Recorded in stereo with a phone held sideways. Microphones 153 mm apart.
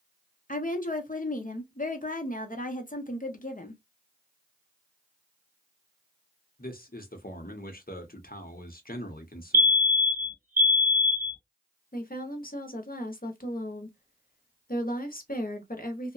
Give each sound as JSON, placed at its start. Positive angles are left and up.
{"t": 0.5, "sound": "a woman speaking", "side_deg": 55, "distance_m": 0.7}
{"t": 6.6, "sound": "a man speaking", "side_deg": 65, "distance_m": 0.8}
{"t": 9.5, "sound": "a fire alarm", "side_deg": -60, "distance_m": 1.7}
{"t": 11.9, "sound": "a woman speaking", "side_deg": 65, "distance_m": 0.7}